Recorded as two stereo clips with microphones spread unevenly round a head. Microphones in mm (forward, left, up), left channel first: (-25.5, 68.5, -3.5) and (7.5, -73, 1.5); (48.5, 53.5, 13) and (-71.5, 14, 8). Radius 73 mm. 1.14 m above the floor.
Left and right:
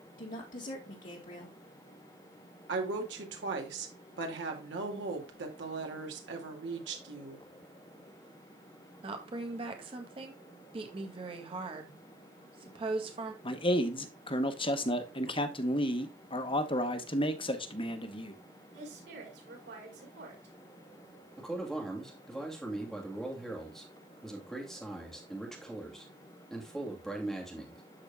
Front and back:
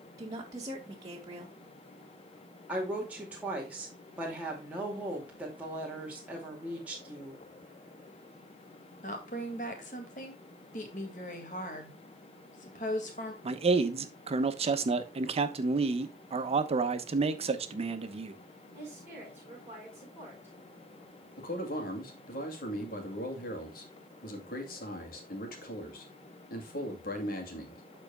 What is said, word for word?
Do not desert me, Gabriel. I wrote you twice, but have no hope that the letters ever reached you. Not bring back something? Beat me very hard. Suppose from... My aides, Colonel Chestnut and Captain Lee, are authorized to make such demand of you. His spirits required support. A coat of arms, devised for me by the Royal Heralds, was of great size and rich colors, and full of bright imaginings.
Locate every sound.
0.2 s a woman speaking: 140° left, 1.6 m
2.7 s a woman speaking: 80° right, 2 m
9.0 s a woman speaking: 20° right, 1.8 m
13.4 s a man speaking: 160° left, 1.1 m
18.7 s a woman speaking: 85° right, 4.5 m
21.4 s a man speaking: 15° left, 2 m